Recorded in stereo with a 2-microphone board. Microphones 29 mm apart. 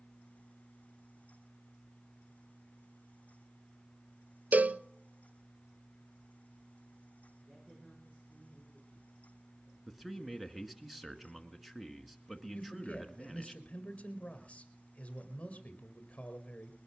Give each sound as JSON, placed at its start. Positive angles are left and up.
{"t": 4.5, "sound": "a cowbell", "side_deg": -65, "distance_m": 0.5}
{"t": 7.4, "sound": "a man speaking", "side_deg": -55, "distance_m": 9.5}
{"t": 9.9, "sound": "a man speaking", "side_deg": -5, "distance_m": 1.4}
{"t": 12.5, "sound": "a man speaking", "side_deg": 40, "distance_m": 2.0}